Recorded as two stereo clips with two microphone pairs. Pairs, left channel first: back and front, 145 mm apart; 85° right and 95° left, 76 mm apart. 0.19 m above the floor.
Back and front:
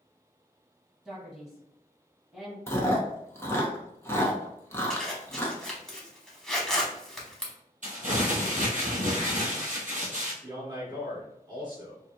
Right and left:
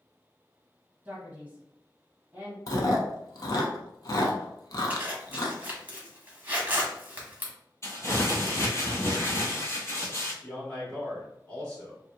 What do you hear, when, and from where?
1.1 s a man speaking: 85° left, 1.6 m
2.7 s chewing: 115° right, 0.6 m
4.9 s a zipper: 100° left, 0.9 m
7.8 s crumpling: 30° right, 1.0 m
10.4 s a man speaking: 30° right, 1.9 m